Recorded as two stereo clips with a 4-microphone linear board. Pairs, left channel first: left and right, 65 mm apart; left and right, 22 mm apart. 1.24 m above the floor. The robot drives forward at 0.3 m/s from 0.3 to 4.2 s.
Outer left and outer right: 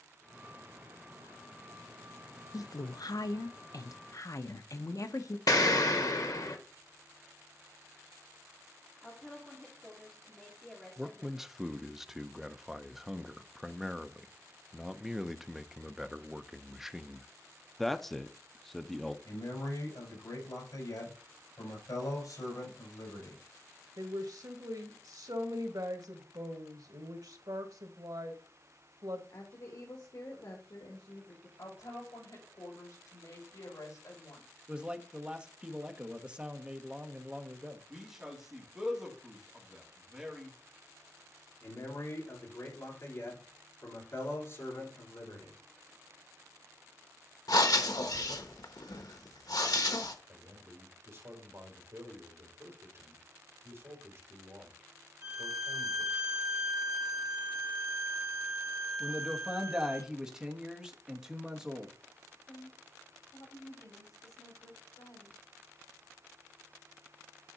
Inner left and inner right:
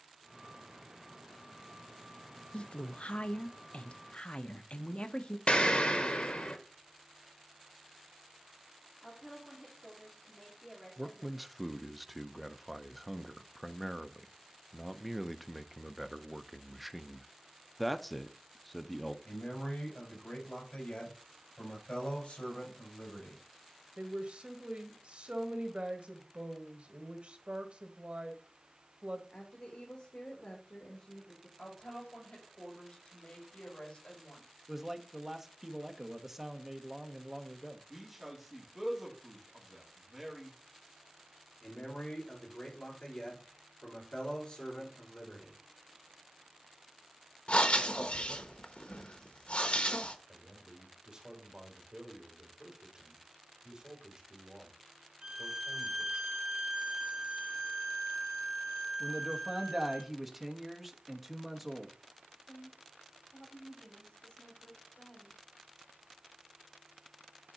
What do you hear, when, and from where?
2.5 s a woman speaking: 65° left (ahead or behind), 0.6 m; by 5.4 s 60° left (ahead or behind), 0.6 m
5.5 s an explosion: 75° left (ahead or behind), 1.2 m
9.0 s a woman speaking: 5° left (ahead or behind), 3 m
11.0 s a man speaking: 10° right (ahead or behind), 0.6 m
17.8 s a man speaking: centre (ahead or behind), 0.5 m
19.2 s a man speaking: 75° left (ahead or behind), 5 m
24.0 s a woman speaking: 80° right, 1.5 m
29.3 s a woman speaking: 65° left (ahead or behind), 2 m
31.6 s a woman speaking: 65° left (ahead or behind), 7 m
34.7 s a man speaking: 20° right (ahead or behind), 1.1 m
37.9 s a man speaking: 10° right (ahead or behind), 3 m
41.6 s a man speaking: 45° left (ahead or behind), 5 m
47.5 s breathing: 80° left, 1.1 m
50.3 s a man speaking: 45° right (ahead or behind), 3 m
55.2 s a violin: 50° right (ahead or behind), 3 m
59.0 s a man speaking: 15° right (ahead or behind), 1.3 m
62.5 s a woman speaking: 75° left (ahead or behind), 4 m